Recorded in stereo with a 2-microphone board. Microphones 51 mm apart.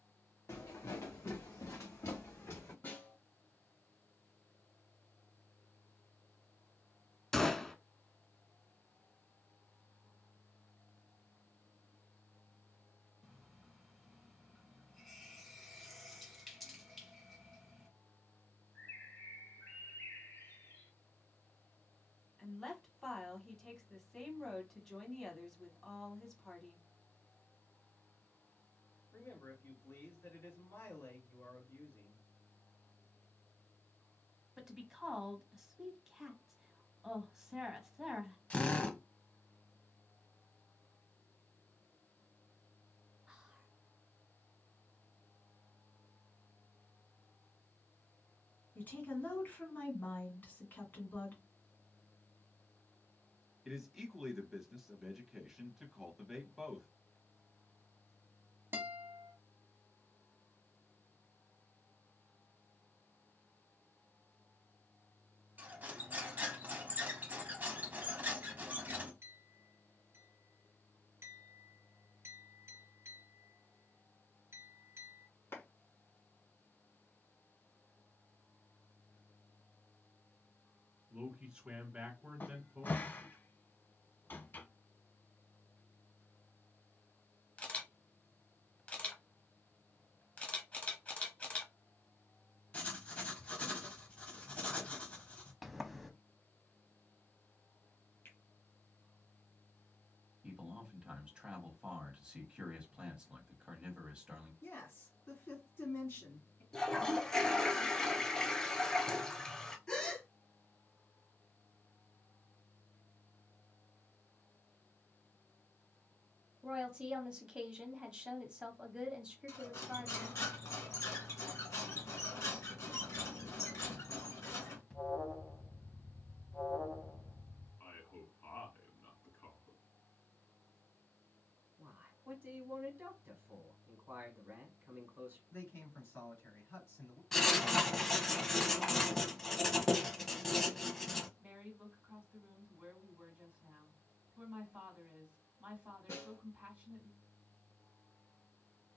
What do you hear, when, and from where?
0.5 s footsteps: 70° left (ahead or behind), 1.5 m; by 2.7 s 60° left (ahead or behind), 1.7 m
2.8 s a snare drum: 45° left (ahead or behind), 2 m
7.3 s a gunshot: 10° left (ahead or behind), 0.5 m
13.2 s a running tap: centre (ahead or behind), 1.4 m
18.8 s a bird: 65° left (ahead or behind), 2.5 m
22.4 s a woman speaking: 10° left (ahead or behind), 1.4 m
29.1 s a man speaking: 60° left (ahead or behind), 2.5 m
34.6 s a woman speaking: 10° right (ahead or behind), 1.2 m
38.5 s a drill: 25° left (ahead or behind), 0.5 m
43.3 s whispering: 20° right (ahead or behind), 1.7 m
48.8 s a woman speaking: 35° left (ahead or behind), 2.5 m
53.6 s a man speaking: 5° right (ahead or behind), 1.1 m
58.7 s a guitar: 50° right (ahead or behind), 0.8 m
65.6 s cutlery clinking: 40° right (ahead or behind), 1.0 m
69.2 s a clink: 60° right (ahead or behind), 1.5 m
75.5 s a clap: 50° left (ahead or behind), 2 m
81.1 s a man speaking: 30° right (ahead or behind), 1.8 m
82.4 s a cupboard door: 40° left (ahead or behind), 0.5 m
87.6 s a camera shutter: 25° left (ahead or behind), 0.8 m
92.7 s writing: 25° left (ahead or behind), 1.0 m
95.6 s a sliding door: 5° right (ahead or behind), 0.5 m
98.2 s a finger snap: 45° left (ahead or behind), 1.7 m
100.4 s a man speaking: 20° right (ahead or behind), 1.2 m
104.6 s a woman speaking: 50° left (ahead or behind), 2.5 m
106.7 s a toilet flushing: 15° left (ahead or behind), 0.9 m
109.9 s a gasp: 15° left (ahead or behind), 0.7 m
116.6 s a woman speaking: 20° right (ahead or behind), 1.0 m
119.5 s cutlery clinking: 65° left (ahead or behind), 1.2 m
124.9 s an alarm: 20° left (ahead or behind), 0.8 m
127.8 s a man speaking: 45° left (ahead or behind), 2 m
131.8 s a man speaking: 45° right (ahead or behind), 1.5 m
135.5 s a man speaking: 60° left (ahead or behind), 2.5 m
137.3 s writing: 5° left (ahead or behind), 0.7 m
141.4 s a woman speaking: 25° right (ahead or behind), 2.0 m
146.1 s a snare drum: 70° left (ahead or behind), 2.5 m